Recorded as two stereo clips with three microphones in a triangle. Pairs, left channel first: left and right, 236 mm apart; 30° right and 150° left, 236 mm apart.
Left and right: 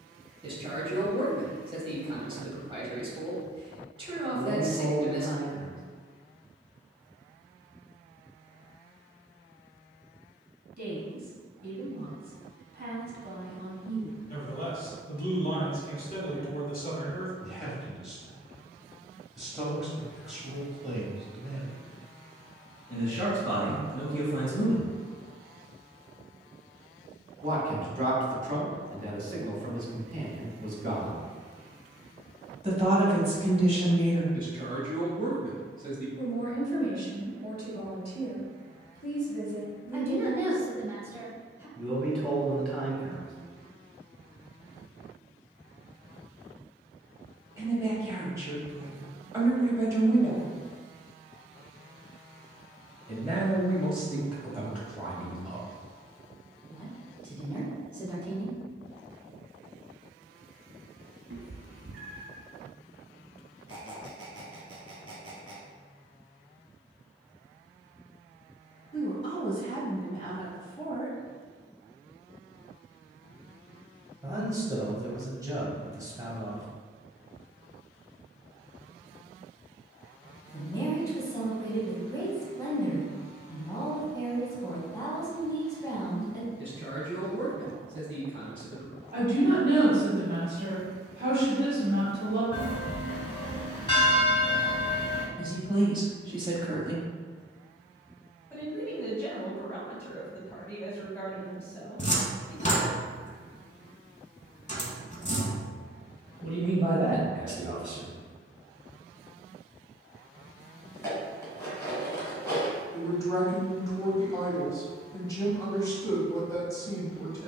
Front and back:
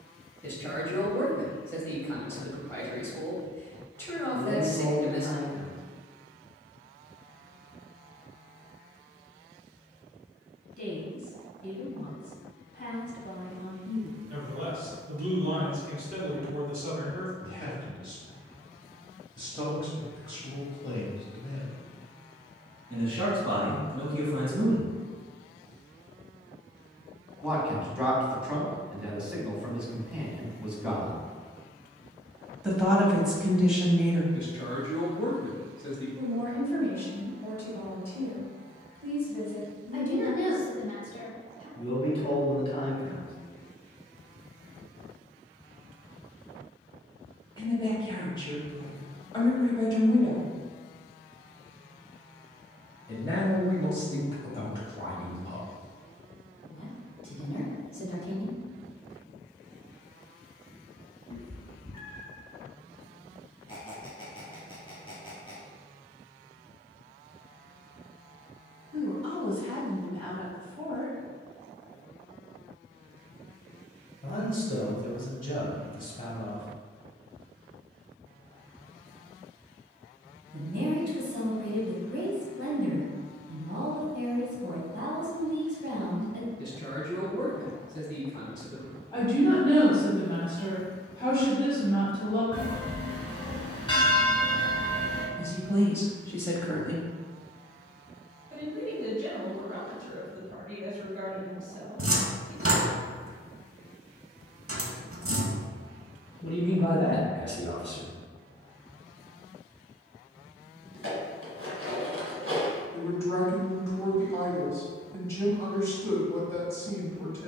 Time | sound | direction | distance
0.4 | a man speaking | 95° right | 1.2 m
4.3 | a man speaking | 105° right | 1.7 m
10.8 | a woman speaking | 65° right | 1.2 m
14.3 | a man speaking | 115° left | 1.3 m
17.4 | a man speaking | 5° right | 1.0 m
22.9 | a man speaking | 90° left | 2.0 m
27.4 | a man speaking | 125° right | 1.3 m
32.6 | a woman speaking | 125° right | 1.1 m
34.3 | a man speaking | 60° right | 0.9 m
36.2 | a woman speaking | 105° right | 1.6 m
39.9 | a woman speaking | 20° right | 1.1 m
41.8 | a man speaking | 5° left | 1.6 m
47.6 | a woman speaking | 45° right | 1.2 m
53.1 | a man speaking | 10° right | 1.5 m
56.7 | a woman speaking | 10° left | 1.1 m
61.3 | a cat meowing | 95° right | 0.6 m
63.7 | a squeak | 100° right | 1.6 m
68.9 | a woman speaking | 110° left | 1.0 m
74.2 | a man speaking | 25° right | 1.1 m
80.5 | a woman speaking | 160° left | 1.4 m
86.6 | a man speaking | 100° right | 2.0 m
89.1 | a woman speaking | 95° right | 1.4 m
92.5 | a bell | 30° left | 1.3 m
95.4 | a woman speaking | 85° right | 0.9 m
98.5 | a woman speaking | 160° left | 1.8 m
102.0 | a cupboard door | 145° left | 0.6 m
106.4 | a man speaking | 60° right | 1.3 m
110.9 | dishes clattering | 170° left | 1.4 m
112.9 | a woman speaking | 30° left | 1.2 m